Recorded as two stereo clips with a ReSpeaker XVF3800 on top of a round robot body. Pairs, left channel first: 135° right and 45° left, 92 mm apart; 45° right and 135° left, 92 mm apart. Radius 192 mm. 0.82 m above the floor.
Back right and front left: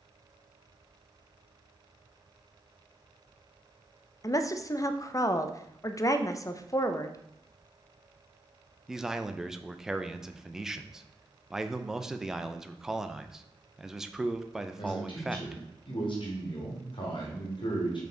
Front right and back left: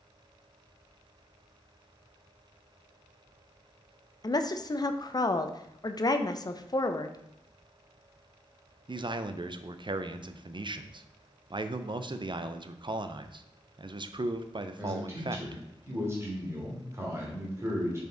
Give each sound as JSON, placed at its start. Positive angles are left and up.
{"t": 4.2, "sound": "a woman speaking", "azimuth_deg": -85, "distance_m": 0.6}
{"t": 8.9, "sound": "a man speaking", "azimuth_deg": 130, "distance_m": 0.7}
{"t": 14.8, "sound": "a man speaking", "azimuth_deg": -160, "distance_m": 2.0}